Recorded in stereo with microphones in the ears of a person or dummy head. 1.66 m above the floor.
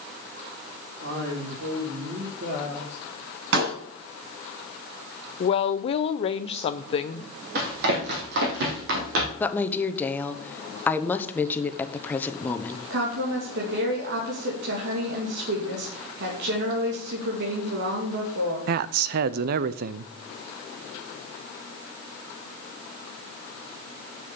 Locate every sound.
1.0 s a man speaking: 75° right (ahead or behind), 3.5 m; by 3.0 s 45° right (ahead or behind), 3 m
3.5 s breaking glass: 80° right, 5.5 m
5.4 s a woman speaking: 30° left (ahead or behind), 0.6 m
7.5 s running footsteps: 55° right (ahead or behind), 3.5 m
9.4 s a woman speaking: 10° left (ahead or behind), 0.9 m
12.9 s a woman speaking: 65° right (ahead or behind), 2.5 m
18.7 s a man speaking: 60° right (ahead or behind), 0.5 m